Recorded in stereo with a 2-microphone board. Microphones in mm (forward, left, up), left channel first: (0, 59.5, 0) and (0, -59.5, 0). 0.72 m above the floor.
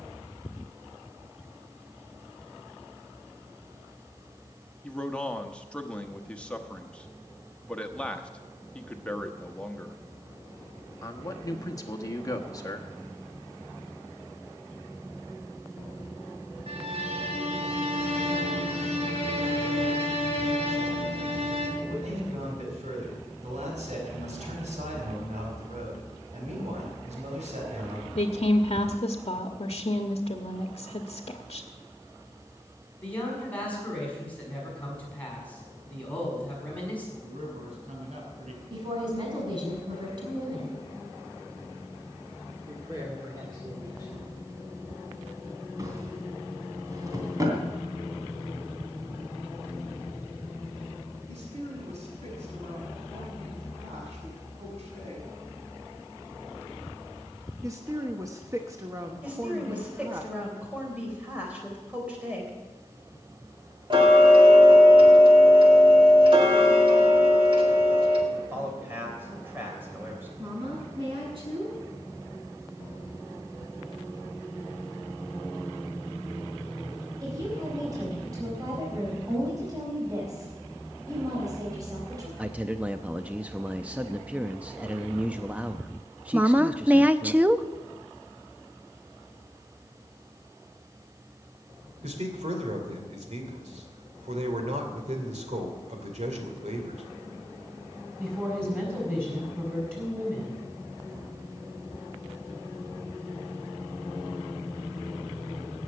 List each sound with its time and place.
4.8 s a man speaking: 10° left (ahead or behind), 1.0 m
11.0 s a man speaking: 30° left (ahead or behind), 1.2 m
16.7 s a violin: 60° right (ahead or behind), 3.5 m
21.8 s a man speaking: 80° right, 5 m
28.1 s a woman speaking: 55° left (ahead or behind), 1.0 m
33.0 s a man speaking: 10° left (ahead or behind), 6 m
37.2 s a man speaking: 70° right (ahead or behind), 4.5 m
38.7 s a woman speaking: 40° right (ahead or behind), 5 m
42.7 s a man speaking: 30° right (ahead or behind), 2 m
45.8 s a drawer: 30° right (ahead or behind), 3 m
51.3 s a woman speaking: 65° right (ahead or behind), 6 m
57.6 s a woman speaking: 25° right (ahead or behind), 1.0 m
59.2 s a woman speaking: 15° right (ahead or behind), 4 m
63.9 s ticking: 45° right (ahead or behind), 1.9 m
68.3 s a man speaking: 20° right (ahead or behind), 3.5 m
70.4 s a woman speaking: 50° right (ahead or behind), 6 m
77.2 s a woman speaking: 30° right (ahead or behind), 4 m
82.4 s a man speaking: 10° right (ahead or behind), 0.5 m
86.3 s a woman speaking: 10° right (ahead or behind), 0.5 m
92.0 s a man speaking: 75° right (ahead or behind), 2.5 m
98.2 s a woman speaking: 20° right (ahead or behind), 6.5 m